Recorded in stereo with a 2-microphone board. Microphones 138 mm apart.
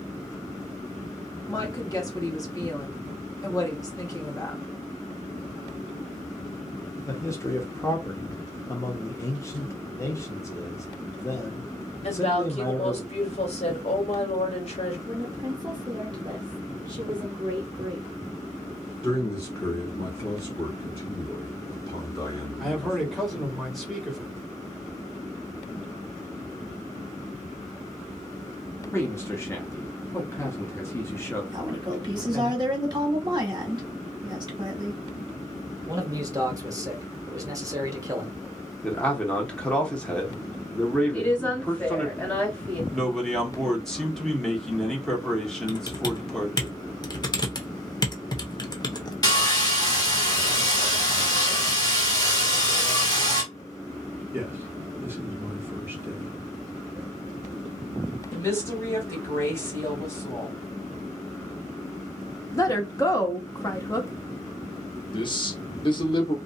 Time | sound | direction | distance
1.5 | a woman speaking | 25° left (ahead or behind) | 1.5 m
7.1 | a man speaking | 20° left (ahead or behind) | 0.9 m
12.0 | a woman speaking | 50° left (ahead or behind) | 1.5 m
15.1 | a woman speaking | 30° right (ahead or behind) | 0.9 m
19.0 | a man speaking | 30° left (ahead or behind) | 2 m
22.6 | a man speaking | centre (ahead or behind) | 1.5 m
28.9 | a man speaking | 20° left (ahead or behind) | 0.9 m
31.5 | a woman speaking | 30° right (ahead or behind) | 1.0 m
35.9 | a man speaking | 25° right (ahead or behind) | 1.0 m
38.8 | a man speaking | 5° left (ahead or behind) | 1.1 m
41.1 | a woman speaking | 10° left (ahead or behind) | 2 m
42.9 | a man speaking | 5° left (ahead or behind) | 1.1 m
45.7 | typing on a keyboard | 30° left (ahead or behind) | 0.7 m
49.2 | sawing | 25° left (ahead or behind) | 2 m
54.3 | a man speaking | 15° right (ahead or behind) | 1.0 m
58.3 | a woman speaking | 20° left (ahead or behind) | 2.0 m
62.5 | a woman speaking | 25° left (ahead or behind) | 0.9 m
65.1 | a man speaking | 35° left (ahead or behind) | 1.1 m